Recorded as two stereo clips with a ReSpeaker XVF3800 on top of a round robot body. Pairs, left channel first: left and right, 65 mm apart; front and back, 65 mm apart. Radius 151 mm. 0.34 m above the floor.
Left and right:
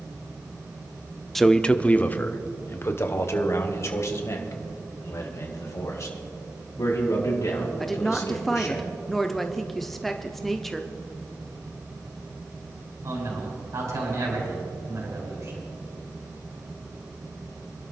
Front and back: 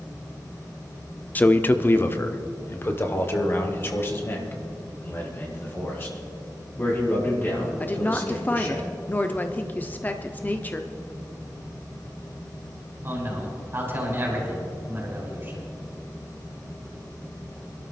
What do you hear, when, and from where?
1.4 s a man speaking: 5° left, 0.8 m; by 8.8 s 55° left, 4.5 m
7.8 s a woman speaking: 5° left, 0.9 m
13.0 s a man speaking: 130° right, 5 m